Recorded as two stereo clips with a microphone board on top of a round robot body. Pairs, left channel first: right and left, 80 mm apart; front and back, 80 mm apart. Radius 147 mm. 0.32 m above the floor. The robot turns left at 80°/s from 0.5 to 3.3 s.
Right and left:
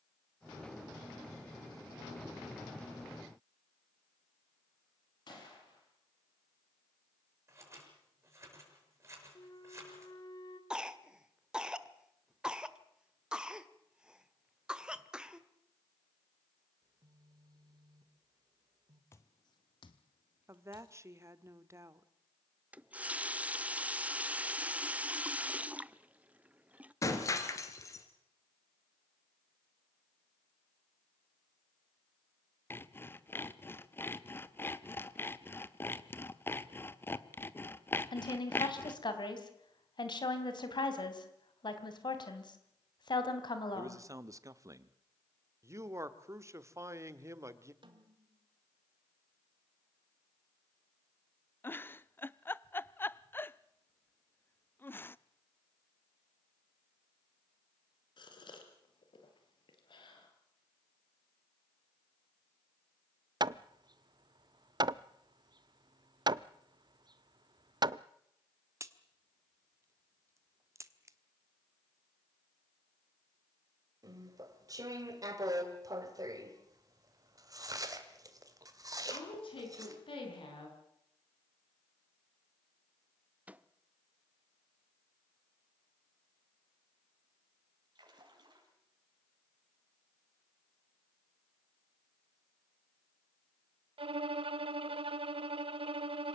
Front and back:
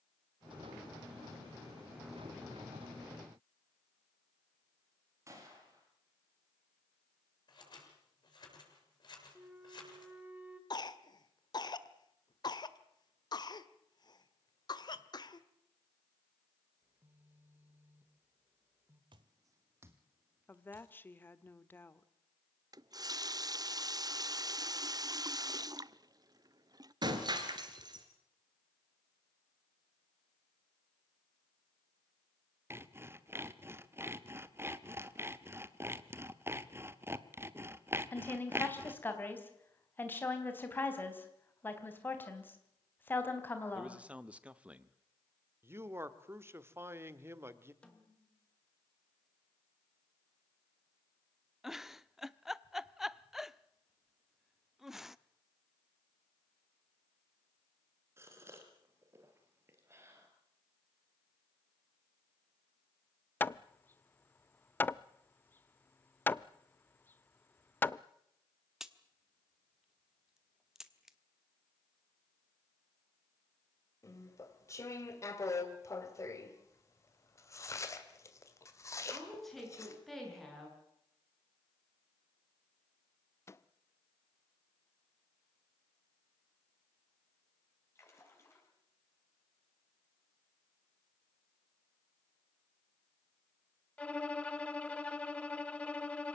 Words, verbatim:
Of that she had no doubt. Containing fresh discoveries, and showing that surprises, like misfortunes, seldom come alone. There was a sound of scuffling. You are crucifying him again. Chewing Apple Part three. I take it they have.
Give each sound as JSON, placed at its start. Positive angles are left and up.
{"t": 5.3, "sound": "a gunshot", "azimuth_deg": -125, "distance_m": 6.0}
{"t": 7.5, "sound": "scissors", "azimuth_deg": 30, "distance_m": 7.0}
{"t": 9.3, "sound": "a flute", "azimuth_deg": -110, "distance_m": 2.5}
{"t": 10.7, "sound": "a cough", "azimuth_deg": 10, "distance_m": 1.8}
{"t": 16.8, "sound": "a phone buzzing", "azimuth_deg": 120, "distance_m": 1.7}
{"t": 19.1, "sound": "footsteps", "azimuth_deg": -150, "distance_m": 0.5}
{"t": 20.5, "sound": "a woman speaking", "azimuth_deg": 55, "distance_m": 1.5}
{"t": 22.7, "sound": "a running tap", "azimuth_deg": 160, "distance_m": 0.7}
{"t": 27.0, "sound": "breaking glass", "azimuth_deg": -145, "distance_m": 2.5}
{"t": 32.7, "sound": "sawing", "azimuth_deg": -140, "distance_m": 1.3}
{"t": 38.1, "sound": "a woman speaking", "azimuth_deg": -65, "distance_m": 3.5}
{"t": 43.7, "sound": "a man speaking", "azimuth_deg": 110, "distance_m": 1.1}
{"t": 45.6, "sound": "a man speaking", "azimuth_deg": 130, "distance_m": 1.5}
{"t": 47.8, "sound": "a snare drum", "azimuth_deg": 75, "distance_m": 3.0}
{"t": 51.6, "sound": "a giggle", "azimuth_deg": -100, "distance_m": 0.8}
{"t": 58.2, "sound": "a gasp", "azimuth_deg": -120, "distance_m": 3.0}
{"t": 63.4, "sound": "hammering", "azimuth_deg": 65, "distance_m": 0.6}
{"t": 68.8, "sound": "a crack", "azimuth_deg": 100, "distance_m": 1.7}
{"t": 74.0, "sound": "chewing", "azimuth_deg": 50, "distance_m": 2.5}
{"t": 79.1, "sound": "a woman speaking", "azimuth_deg": -90, "distance_m": 8.0}
{"t": 83.5, "sound": "a microwave", "azimuth_deg": 30, "distance_m": 1.0}
{"t": 88.0, "sound": "a splash", "azimuth_deg": 60, "distance_m": 5.5}
{"t": 94.0, "sound": "a violin", "azimuth_deg": 75, "distance_m": 0.7}